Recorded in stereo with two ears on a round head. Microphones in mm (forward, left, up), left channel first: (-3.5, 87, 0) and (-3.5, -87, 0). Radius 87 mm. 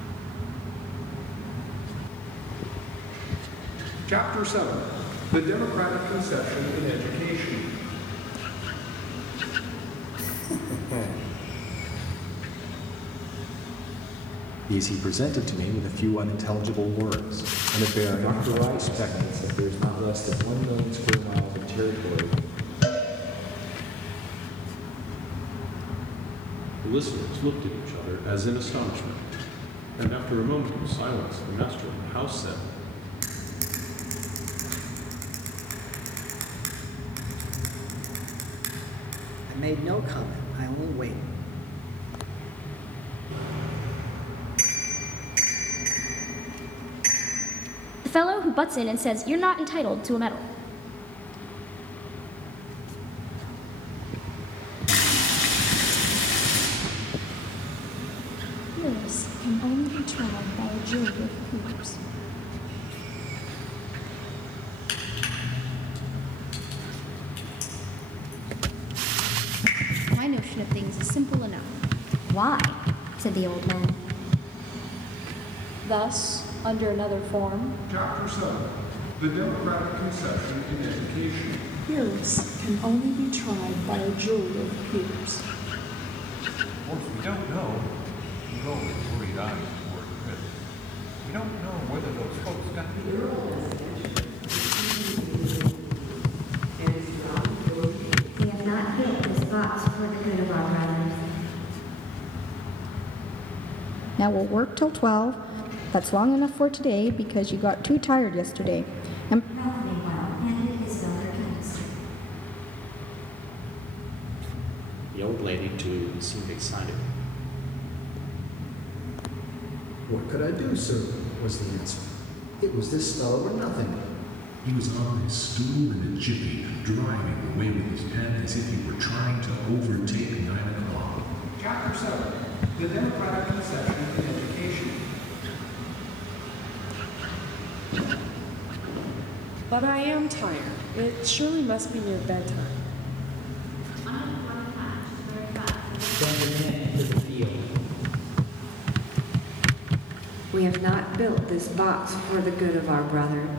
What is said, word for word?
Chapter seven, the Democratic Concession in Education. These he presented to me with a few unintelligible words and a bearing. Doctor Rice estimates that there is not less than one million square miles of territory. The listeners looked at each other as in astonishment, and after a moment of silence, the master of the house said, I made no comment. I only waited. The fellow who butts in and says, you're not entitled to a medal. Lewis can only be tried by a jury of cougars. My notion of things is simple enough. Why? Said the old man. Thus, under another form. Chapter seven, the Democratic Concession in Education. Hearings can only be tried by a jury of peers. Or if we don't know, we roll with worried eyes toward the risk. We don't know whether those folks got the earl. They have not hit this box for the good of our brothers. Now we'll work till twelve. That's long enough for today because you got too tired yesterday. And the old lady, too, seemed excited. What could I do, sir? Was the answer. It was this fellow or nothing. He was on his stool in a jiffy, driving away with his pen as if he were trying to overtake nine o'clock. Chapter seven, the Democratic Concession in Education. But I am tired. It surely must be near bedtime. Send the men into the field. We have not built this box for the good of our brother.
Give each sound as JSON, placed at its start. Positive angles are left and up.
{"t": 4.1, "sound": "a man speaking", "side_deg": -45, "distance_m": 1.8}
{"t": 10.2, "sound": "laughter", "side_deg": 25, "distance_m": 2.5}
{"t": 14.7, "sound": "a man speaking", "side_deg": 20, "distance_m": 1.6}
{"t": 18.2, "sound": "a man speaking", "side_deg": -50, "distance_m": 1.6}
{"t": 22.8, "sound": "a cowbell", "side_deg": 80, "distance_m": 3.0}
{"t": 26.8, "sound": "a man speaking", "side_deg": -55, "distance_m": 1.5}
{"t": 33.2, "sound": "cutlery clinking", "side_deg": -65, "distance_m": 3.5}
{"t": 39.5, "sound": "a man speaking", "side_deg": -60, "distance_m": 1.4}
{"t": 43.3, "sound": "a bicycle bell", "side_deg": -75, "distance_m": 9.5}
{"t": 48.0, "sound": "a woman speaking", "side_deg": -5, "distance_m": 0.6}
{"t": 54.9, "sound": "boiling", "side_deg": 70, "distance_m": 8.5}
{"t": 56.8, "sound": "writing", "side_deg": -35, "distance_m": 5.5}
{"t": 58.8, "sound": "a woman speaking", "side_deg": 25, "distance_m": 1.2}
{"t": 64.9, "sound": "crushing", "side_deg": 70, "distance_m": 5.0}
{"t": 70.1, "sound": "a woman speaking", "side_deg": -45, "distance_m": 0.8}
{"t": 72.3, "sound": "a woman speaking", "side_deg": 15, "distance_m": 1.1}
{"t": 75.9, "sound": "a woman speaking", "side_deg": -25, "distance_m": 1.2}
{"t": 77.9, "sound": "a man speaking", "side_deg": -60, "distance_m": 7.0}
{"t": 81.9, "sound": "a woman speaking", "side_deg": -10, "distance_m": 1.6}
{"t": 86.9, "sound": "a man speaking", "side_deg": -5, "distance_m": 3.0}
{"t": 92.9, "sound": "a woman speaking", "side_deg": -65, "distance_m": 9.5}
{"t": 98.4, "sound": "a woman speaking", "side_deg": 80, "distance_m": 6.0}
{"t": 104.2, "sound": "a woman speaking", "side_deg": 25, "distance_m": 0.6}
{"t": 109.5, "sound": "a woman speaking", "side_deg": 60, "distance_m": 6.0}
{"t": 115.1, "sound": "a man speaking", "side_deg": -40, "distance_m": 1.8}
{"t": 120.1, "sound": "a man speaking", "side_deg": 65, "distance_m": 2.0}
{"t": 124.7, "sound": "a man speaking", "side_deg": -45, "distance_m": 7.0}
{"t": 131.6, "sound": "a man speaking", "side_deg": 40, "distance_m": 6.0}
{"t": 137.9, "sound": "footsteps", "side_deg": -75, "distance_m": 8.0}
{"t": 139.7, "sound": "a woman speaking", "side_deg": -40, "distance_m": 1.1}
{"t": 144.1, "sound": "a woman speaking", "side_deg": -75, "distance_m": 6.5}
{"t": 146.2, "sound": "a man speaking", "side_deg": -65, "distance_m": 2.5}
{"t": 150.5, "sound": "a woman speaking", "side_deg": -50, "distance_m": 1.8}